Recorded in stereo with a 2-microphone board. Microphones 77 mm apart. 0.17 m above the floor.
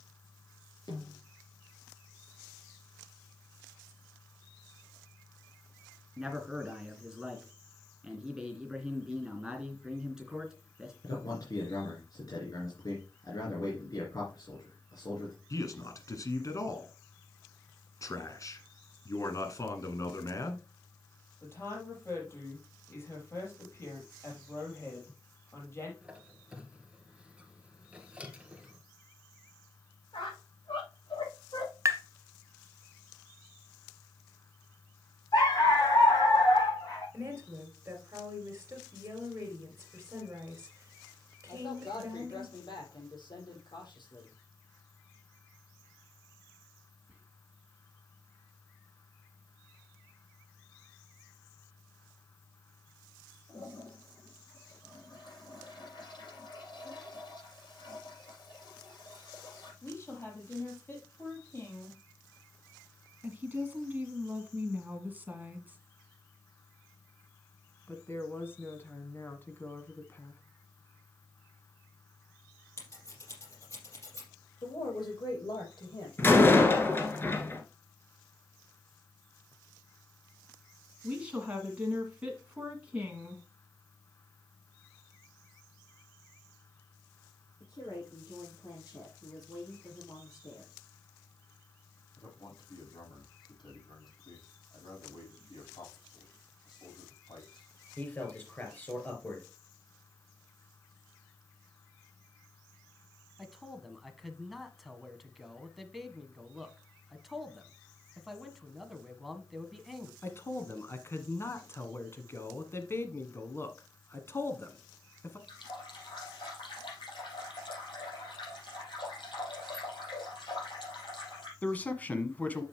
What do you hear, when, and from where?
0.9 s a snare drum: 60° left (ahead or behind), 4 m
6.2 s a man speaking: 5° right (ahead or behind), 3 m
11.0 s a man speaking: 50° left (ahead or behind), 3 m
15.5 s a man speaking: 45° left (ahead or behind), 1.4 m
21.4 s a woman speaking: 35° left (ahead or behind), 4.5 m
26.0 s a squeak: 15° right (ahead or behind), 1.4 m
30.1 s a squeak: 85° left, 4 m
31.9 s tapping: 40° right (ahead or behind), 0.9 m
35.3 s a dog barking: 50° left (ahead or behind), 4 m
37.1 s a woman speaking: 30° right (ahead or behind), 3 m
41.5 s a man speaking: 60° left (ahead or behind), 5 m
47.1 s whispering: 20° right (ahead or behind), 1.5 m
53.5 s a toilet flushing: 70° left (ahead or behind), 6.5 m
59.8 s a woman speaking: 30° left (ahead or behind), 4.5 m
63.2 s a woman speaking: 20° right (ahead or behind), 1.6 m
67.9 s a woman speaking: 30° left (ahead or behind), 1.5 m
72.8 s scissors: 40° left (ahead or behind), 4.5 m
74.6 s a woman speaking: 65° left (ahead or behind), 6 m
76.2 s a door slam: 30° left (ahead or behind), 1.9 m
81.0 s a woman speaking: 15° right (ahead or behind), 1.8 m
87.6 s a woman speaking: 65° left (ahead or behind), 4.5 m
92.2 s a man speaking: 65° left (ahead or behind), 6.5 m
98.0 s a man speaking: 20° left (ahead or behind), 4 m
103.4 s a man speaking: centre (ahead or behind), 1.2 m
110.2 s a man speaking: 35° left (ahead or behind), 1.3 m
115.5 s a running tap: 75° left (ahead or behind), 4.5 m
121.6 s a man speaking: 20° left (ahead or behind), 1.2 m